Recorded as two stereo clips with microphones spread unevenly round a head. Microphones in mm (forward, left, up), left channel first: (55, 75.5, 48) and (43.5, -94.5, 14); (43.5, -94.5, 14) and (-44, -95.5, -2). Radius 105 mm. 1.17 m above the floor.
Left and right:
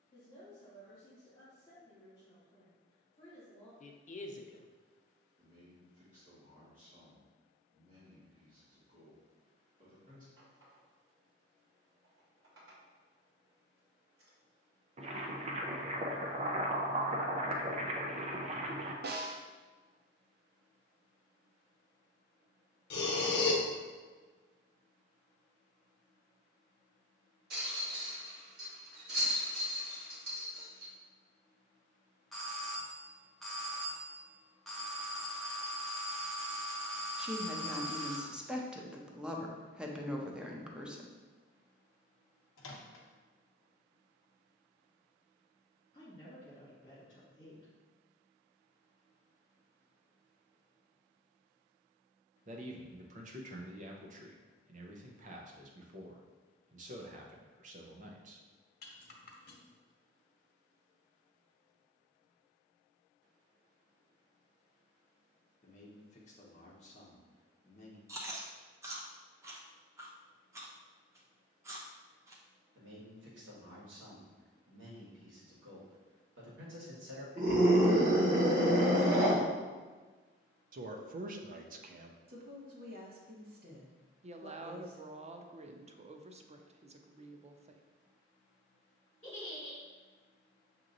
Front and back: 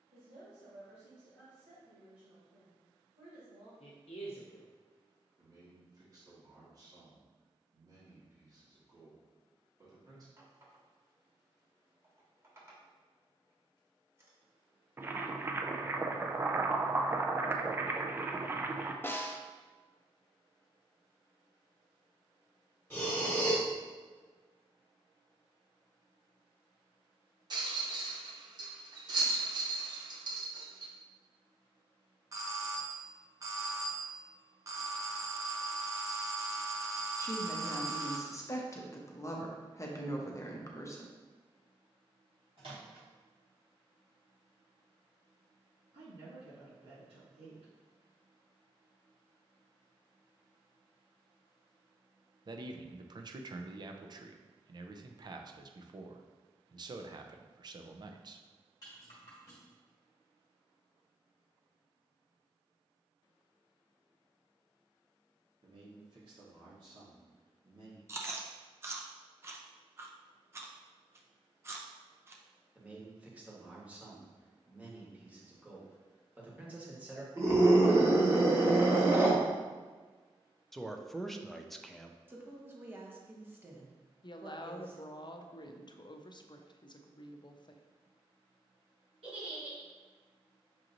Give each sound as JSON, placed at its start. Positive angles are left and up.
{"t": 0.1, "sound": "a woman speaking", "azimuth_deg": 160, "distance_m": 1.6}
{"t": 3.8, "sound": "a man speaking", "azimuth_deg": 35, "distance_m": 0.6}
{"t": 5.4, "sound": "a man speaking", "azimuth_deg": -140, "distance_m": 1.8}
{"t": 10.4, "sound": "a running tap", "azimuth_deg": -120, "distance_m": 1.7}
{"t": 15.0, "sound": "boiling", "azimuth_deg": -125, "distance_m": 0.5}
{"t": 19.0, "sound": "a snare drum", "azimuth_deg": -70, "distance_m": 0.6}
{"t": 22.9, "sound": "breathing", "azimuth_deg": 75, "distance_m": 0.8}
{"t": 27.5, "sound": "a rattle", "azimuth_deg": -140, "distance_m": 1.0}
{"t": 32.3, "sound": "a doorbell", "azimuth_deg": -175, "distance_m": 0.7}
{"t": 37.2, "sound": "a woman speaking", "azimuth_deg": -35, "distance_m": 0.6}
{"t": 42.6, "sound": "a microwave", "azimuth_deg": 115, "distance_m": 0.6}
{"t": 45.9, "sound": "a woman speaking", "azimuth_deg": 155, "distance_m": 1.9}
{"t": 52.5, "sound": "a man speaking", "azimuth_deg": -140, "distance_m": 0.6}
{"t": 58.8, "sound": "a rattle", "azimuth_deg": 60, "distance_m": 1.1}
{"t": 65.6, "sound": "a man speaking", "azimuth_deg": 145, "distance_m": 0.8}
{"t": 68.1, "sound": "chewing", "azimuth_deg": -150, "distance_m": 0.6}
{"t": 72.8, "sound": "a man speaking", "azimuth_deg": -105, "distance_m": 1.5}
{"t": 77.3, "sound": "a scream", "azimuth_deg": -125, "distance_m": 2.0}
{"t": 80.7, "sound": "a man speaking", "azimuth_deg": -95, "distance_m": 0.5}
{"t": 82.3, "sound": "a woman speaking", "azimuth_deg": -120, "distance_m": 1.1}
{"t": 84.2, "sound": "a woman speaking", "azimuth_deg": -40, "distance_m": 0.5}
{"t": 89.2, "sound": "a giggle", "azimuth_deg": 155, "distance_m": 2.0}